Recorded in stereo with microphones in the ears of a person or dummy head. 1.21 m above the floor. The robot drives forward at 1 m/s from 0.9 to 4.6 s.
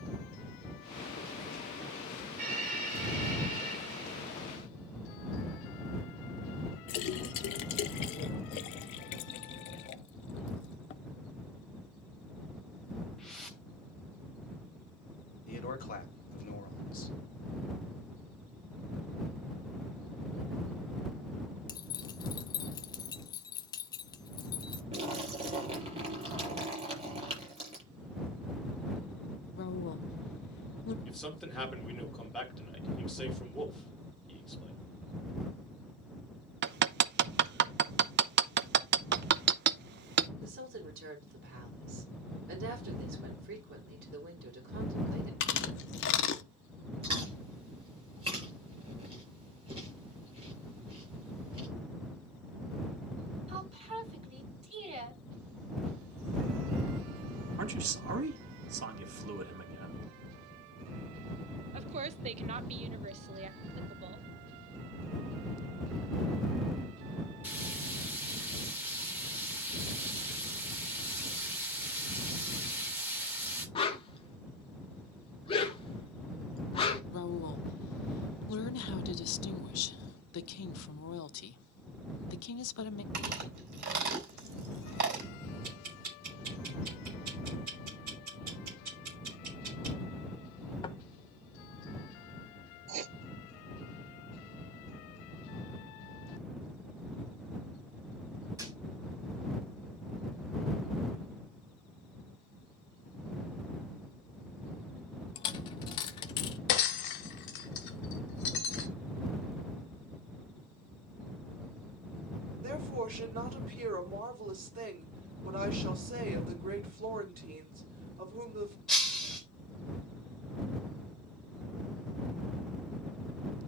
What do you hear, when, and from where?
2.4 s an alarm: 40° right (ahead or behind), 5.5 m; by 4.2 s 30° right (ahead or behind), 7 m
6.9 s a splash: 40° left (ahead or behind), 0.5 m
13.2 s a whoosh: 5° left (ahead or behind), 2.5 m
15.5 s a man speaking: 40° left (ahead or behind), 1.8 m
21.7 s keys jangling: 20° left (ahead or behind), 0.7 m
24.9 s a splash: 30° right (ahead or behind), 6.5 m
29.6 s a woman speaking: 50° left (ahead or behind), 0.6 m
31.1 s a man speaking: centre (ahead or behind), 3 m
36.6 s hammering: 55° right (ahead or behind), 0.6 m
40.4 s a woman speaking: 50° right (ahead or behind), 3 m
45.4 s chewing: 55° left (ahead or behind), 1.2 m
47.0 s chewing: 30° right (ahead or behind), 7.5 m
53.5 s a woman speaking: 30° right (ahead or behind), 7.5 m
57.6 s a man speaking: 75° right (ahead or behind), 2.5 m
61.7 s a woman speaking: 35° right (ahead or behind), 0.8 m
67.4 s frying: 10° right (ahead or behind), 7 m
73.8 s a whoosh: 25° left (ahead or behind), 1.3 m
77.1 s a woman speaking: 90° left, 0.8 m
83.1 s chewing: 50° right (ahead or behind), 3.5 m
85.6 s ticking: 50° right (ahead or behind), 3 m
90.8 s knocking: 25° left (ahead or behind), 0.7 m
92.9 s writing: 40° right (ahead or behind), 0.6 m
98.6 s a thud: 20° right (ahead or behind), 4 m
105.3 s a dropped coin: 20° left (ahead or behind), 0.5 m
106.7 s breaking glass: 60° left (ahead or behind), 1.8 m
112.6 s a woman speaking: 45° right (ahead or behind), 3.5 m
118.9 s breaking glass: centre (ahead or behind), 3 m